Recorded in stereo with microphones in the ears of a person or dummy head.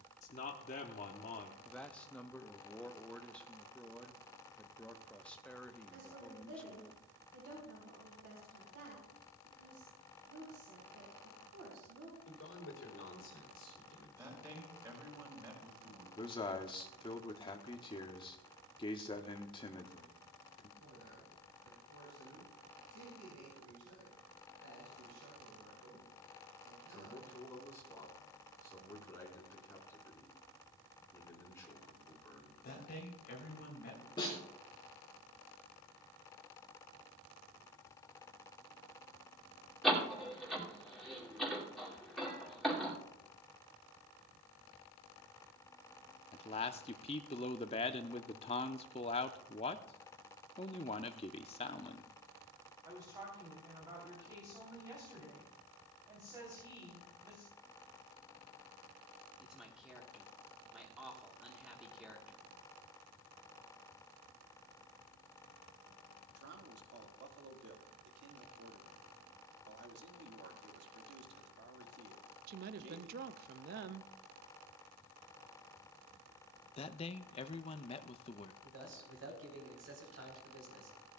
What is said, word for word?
It's not them on Mon. Vast number of war orders from abroad had brought prosperity to the homes of the... I don't know what would be best with that, because Luke said that, of course, you'll... I'm gone with your nonsense, you demon. That day, everyone met with the woman. Those eyes, filled with happy tears, gazed at him timidly. Mother, Marcel, simply make a wish like as we shuffle battle. Some were told on the spot, some were dragged into captivity. Women and children were burned. That day, everyone met with the woman. At last you peep below the bed and with the tongs pull out what? Only one of Gibby's salmon. I was talking with him about your case only yesterday, and says he, Miss... It's my character, my awful, unhappy character. Drama was called Buffalo Bill, the King of Borderland. While I was in New York, it was produced at the Bowery Theater. She might have Jamie... been drunk from them. That day, everyone met with the work. Thus, without giving excessive time to the business,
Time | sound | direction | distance
0.2 | a man speaking | 40° left (ahead or behind) | 0.8 m
1.6 | a man speaking | 5° left (ahead or behind) | 0.8 m
5.9 | a woman speaking | 80° right | 4 m
12.2 | a man speaking | 85° left | 2.5 m
14.2 | a man speaking | 15° right (ahead or behind) | 4.5 m
16.2 | a man speaking | 25° left (ahead or behind) | 1.0 m
20.8 | a man speaking | 80° right | 5.5 m
26.9 | a man speaking | 15° left (ahead or behind) | 4 m
32.6 | a man speaking | 50° left (ahead or behind) | 3.5 m
34.2 | a snare drum | 25° left (ahead or behind) | 5 m
39.8 | a door slam | centre (ahead or behind) | 2.5 m
46.3 | a man speaking | 20° left (ahead or behind) | 0.7 m
52.9 | a woman speaking | 20° right (ahead or behind) | 3 m
59.4 | a man speaking | 5° right (ahead or behind) | 1.3 m
66.3 | a man speaking | 65° right (ahead or behind) | 1.7 m
72.5 | a woman speaking | 50° right (ahead or behind) | 0.5 m
76.8 | a man speaking | 35° left (ahead or behind) | 0.6 m
78.6 | a man speaking | 80° right | 3.5 m